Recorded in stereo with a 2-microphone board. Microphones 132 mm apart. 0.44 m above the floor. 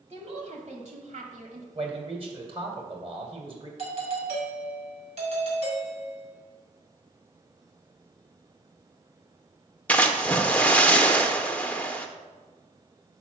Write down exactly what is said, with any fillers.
When he reached the top of the wall, he was breathing.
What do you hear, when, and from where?
0.1 s a woman speaking: 55° right (ahead or behind), 2.5 m; by 1.6 s 65° right (ahead or behind), 2 m
1.8 s a man speaking: 45° right (ahead or behind), 2 m
3.8 s a doorbell: 55° right (ahead or behind), 2.5 m
9.9 s a splash: 10° left (ahead or behind), 0.8 m